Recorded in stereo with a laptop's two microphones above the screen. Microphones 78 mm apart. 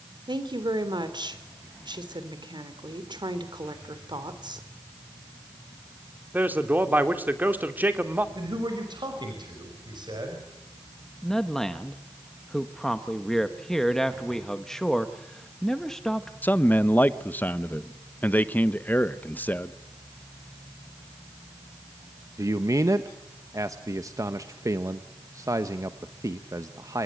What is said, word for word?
"Thank you very much," she said mechanically, trying to collect her thoughts. "There's the door by which the ghost of Jacob Marley—" "And who are you talking to?" he said. Ned Land, who promptly reappeared after we hugged shore, never stopped. Some men liked the sound of it, and they came to Eric and said, "Do you mean it?" asked the astonished Phelan, sizing up the thief as the high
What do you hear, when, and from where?
0.3 s a woman speaking: 70° right (ahead or behind), 3.5 m
6.3 s a man speaking: 25° right (ahead or behind), 3 m
8.3 s a man speaking: 70° right (ahead or behind), 6 m
11.2 s a man speaking: 5° left (ahead or behind), 1.1 m
16.4 s a man speaking: 25° left (ahead or behind), 0.7 m
22.4 s a man speaking: 45° right (ahead or behind), 1.1 m